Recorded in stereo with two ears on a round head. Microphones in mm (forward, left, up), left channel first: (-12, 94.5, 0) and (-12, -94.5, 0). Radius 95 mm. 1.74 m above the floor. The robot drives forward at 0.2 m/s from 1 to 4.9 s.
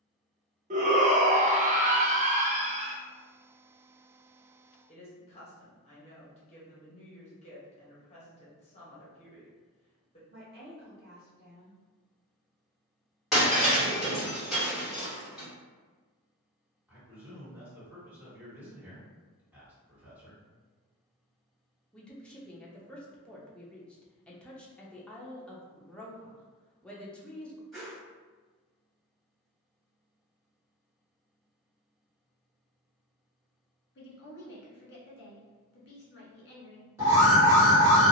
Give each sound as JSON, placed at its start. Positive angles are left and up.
{"t": 0.7, "sound": "a shout", "side_deg": -35, "distance_m": 0.6}
{"t": 4.9, "sound": "a woman speaking", "side_deg": 30, "distance_m": 1.3}
{"t": 10.3, "sound": "a woman speaking", "side_deg": -50, "distance_m": 0.8}
{"t": 13.3, "sound": "breaking glass", "side_deg": 0, "distance_m": 2.0}
{"t": 16.9, "sound": "a man speaking", "side_deg": -10, "distance_m": 1.8}
{"t": 21.9, "sound": "a woman speaking", "side_deg": 5, "distance_m": 0.7}
{"t": 27.7, "sound": "a whoosh", "side_deg": 0, "distance_m": 1.8}
{"t": 34.0, "sound": "a woman speaking", "side_deg": 60, "distance_m": 1.3}
{"t": 37.0, "sound": "an alarm", "side_deg": -15, "distance_m": 1.8}